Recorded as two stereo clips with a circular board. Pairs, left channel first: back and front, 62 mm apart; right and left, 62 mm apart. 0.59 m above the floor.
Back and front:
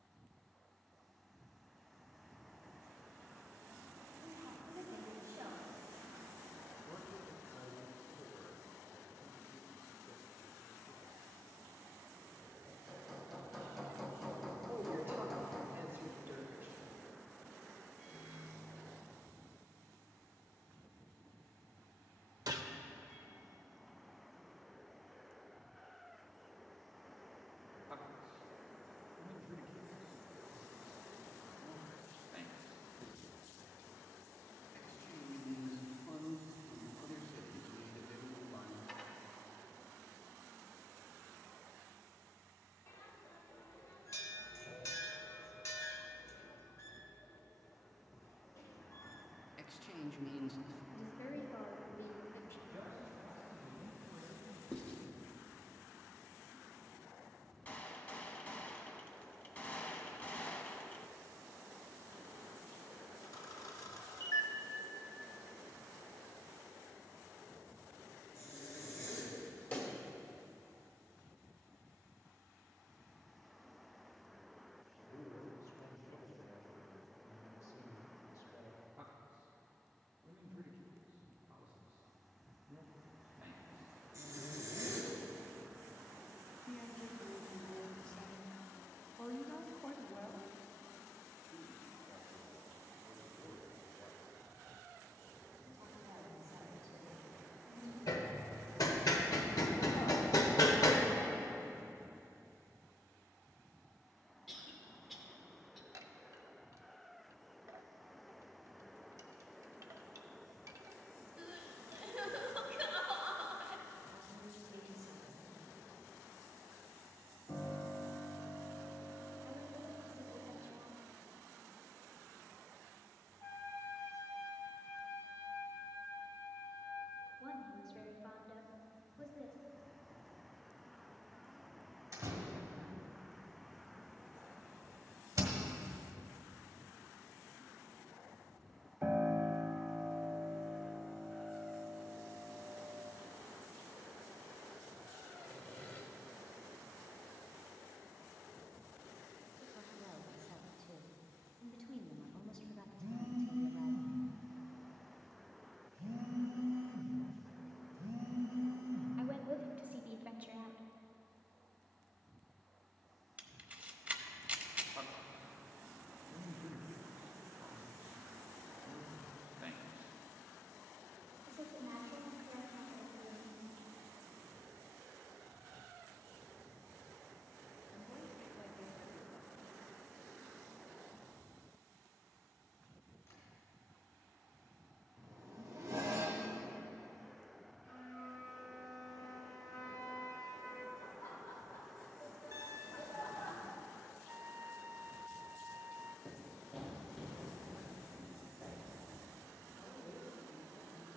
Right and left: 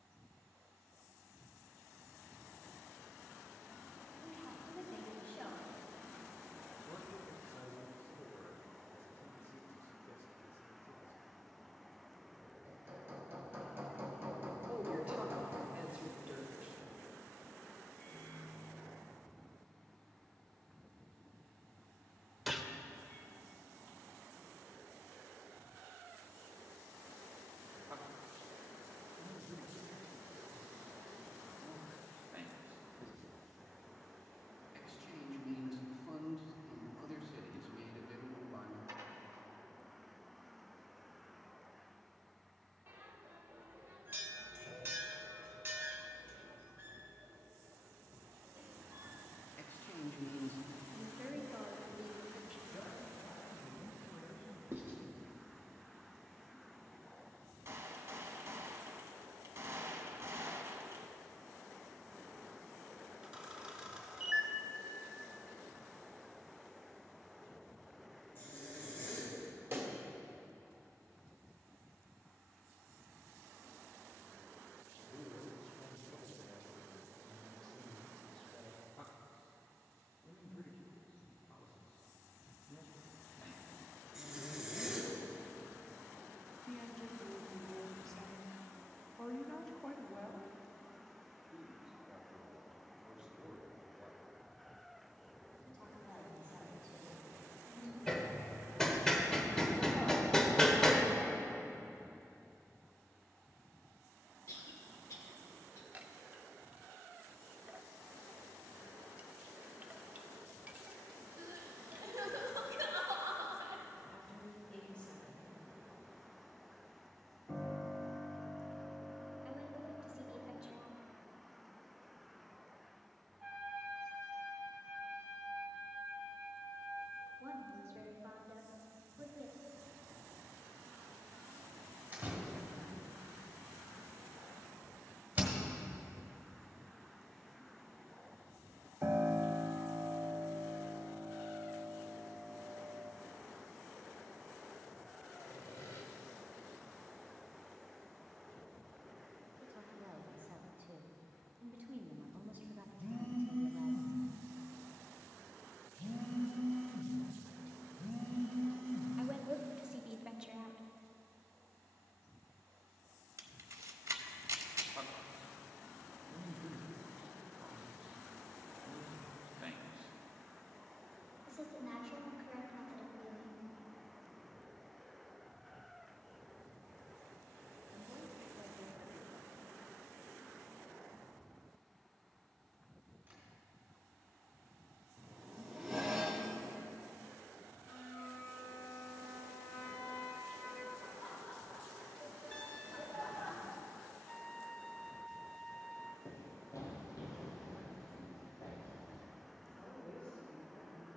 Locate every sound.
4.2 s a woman speaking: 25° right, 3 m
6.9 s a man speaking: 135° right, 1.4 m
12.7 s hammering: 95° left, 1.0 m
14.7 s a woman speaking: 35° left, 1.4 m
18.0 s a microwave: 155° right, 1.3 m
22.5 s a gunshot: straight ahead, 0.6 m
27.9 s a man speaking: 65° left, 1.1 m
33.0 s writing: 100° right, 1.1 m
34.7 s a man speaking: 170° left, 1.3 m
38.9 s dishes clattering: 100° left, 1.2 m
42.9 s a bell: 140° left, 0.8 m
49.6 s a man speaking: 90° right, 0.6 m
50.9 s a woman speaking: 160° left, 0.9 m
52.7 s a man speaking: 45° right, 2.5 m
54.7 s writing: 125° left, 1.1 m
57.6 s a gunshot: 120° left, 0.7 m
63.2 s a camera shutter: 165° left, 1.2 m
68.3 s a zipper: 140° right, 3 m
69.7 s a pop: 125° left, 1.4 m
75.0 s a man speaking: 165° right, 1.9 m
79.0 s a man speaking: 55° right, 1.0 m
84.1 s a zipper: 15° left, 2.5 m
86.7 s a woman speaking: 160° right, 0.7 m
91.5 s a man speaking: 155° left, 1.2 m
95.7 s a woman speaking: 20° right, 3 m
98.1 s hammering: 170° right, 0.9 m
104.5 s a cough: 90° right, 1.7 m
105.9 s a chime: 30° left, 0.6 m
111.4 s crying: 70° left, 1.1 m
114.1 s a woman speaking: 20° right, 2 m
117.5 s a piano: 155° right, 1.8 m
119.5 s a woman speaking: 15° left, 1.7 m
123.4 s a trumpet: 170° left, 3.5 m
127.4 s a woman speaking: 100° left, 1.3 m
132.1 s a door slam: 30° left, 1.6 m
139.0 s a piano: 50° left, 0.6 m
145.4 s sawing: 120° right, 0.9 m
149.6 s a woman speaking: 115° left, 0.9 m
153.0 s a phone buzzing: 25° right, 2 m
159.2 s a woman speaking: 35° left, 0.7 m
163.4 s a camera shutter: 65° left, 0.6 m
164.9 s a man speaking: 40° left, 1.0 m
171.5 s a woman speaking: 5° left, 2.5 m
177.9 s a woman speaking: 115° left, 1.0 m
183.3 s tapping: 150° left, 3.5 m
185.2 s a zipper: 15° left, 1.4 m
187.8 s a flute: 150° right, 3 m
191.0 s laughter: 155° right, 2.5 m
192.5 s a piano: 20° right, 3 m
194.3 s a trumpet: 25° right, 0.6 m
196.2 s running footsteps: 85° right, 0.7 m; by 199.2 s 100° right, 4 m
199.6 s a woman speaking: 150° right, 1.8 m